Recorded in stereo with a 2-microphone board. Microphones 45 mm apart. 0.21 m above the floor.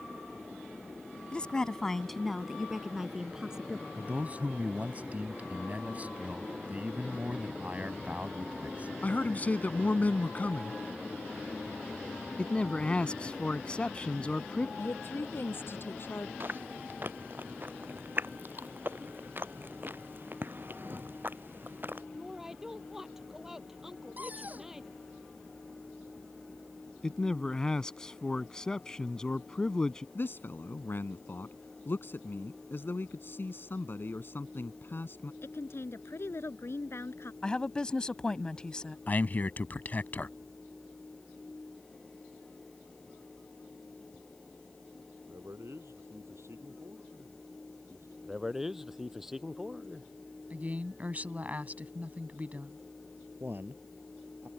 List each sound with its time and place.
1.3 s a woman speaking: 25° left (ahead or behind); by 3.9 s 15° right (ahead or behind)
4.0 s a man speaking: 35° right (ahead or behind)
9.0 s a man speaking: 35° left (ahead or behind)
12.4 s a man speaking: 25° left (ahead or behind)
14.8 s a woman speaking: 50° left (ahead or behind)
16.4 s chewing: 45° right (ahead or behind)
22.1 s a woman speaking: 10° right (ahead or behind)
24.2 s a cupboard door: 35° right (ahead or behind)
27.0 s a man speaking: 15° left (ahead or behind)
30.1 s a man speaking: 55° left (ahead or behind)
35.4 s a woman speaking: 65° left (ahead or behind)
37.4 s a woman speaking: 20° left (ahead or behind)
39.1 s a man speaking: 40° left (ahead or behind)
45.2 s a man speaking: 70° right (ahead or behind)
48.2 s a man speaking: 10° right (ahead or behind)
50.5 s a woman speaking: 35° right (ahead or behind)
53.4 s a man speaking: 50° right (ahead or behind)